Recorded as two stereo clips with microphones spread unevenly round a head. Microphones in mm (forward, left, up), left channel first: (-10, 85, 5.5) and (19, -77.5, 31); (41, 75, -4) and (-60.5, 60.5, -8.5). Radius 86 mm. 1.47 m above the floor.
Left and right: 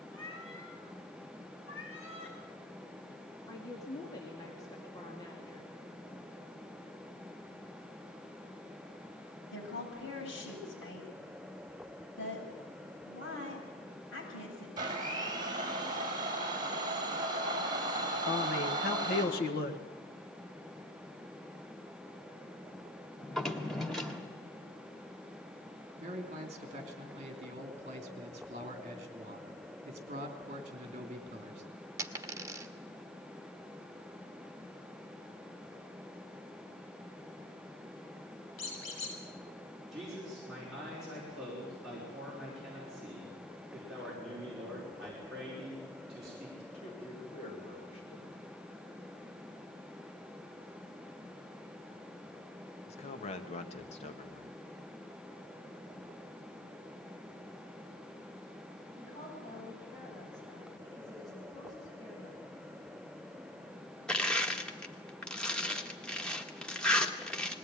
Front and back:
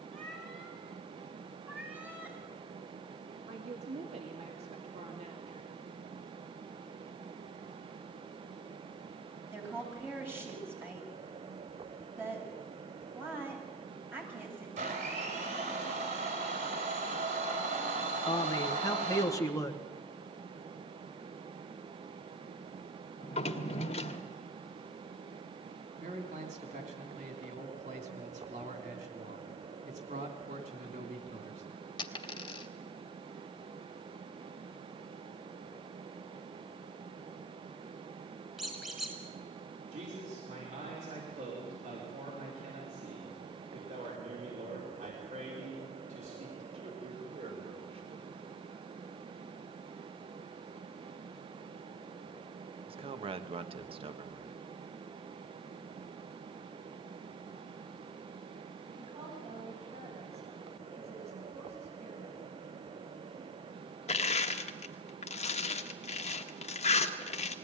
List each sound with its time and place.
0.1 s a cat meowing: 95° left, 4.5 m; by 2.4 s 115° left, 6.5 m
3.5 s a woman speaking: 170° left, 2 m
9.5 s a woman speaking: 120° left, 8 m
14.8 s a blender: 145° right, 4.5 m
18.2 s a man speaking: 70° left, 1.5 m
23.2 s a drawer: 10° left, 1.6 m
26.0 s a man speaking: 130° right, 3 m
32.0 s a dropped coin: 20° right, 1.1 m
38.6 s a squeak: 105° left, 7 m
39.9 s a man speaking: 165° right, 5.5 m
46.7 s a man speaking: 160° left, 6 m
52.9 s a man speaking: 155° left, 1.4 m
59.0 s a woman speaking: 170° left, 10 m
64.1 s crushing: 15° left, 1.3 m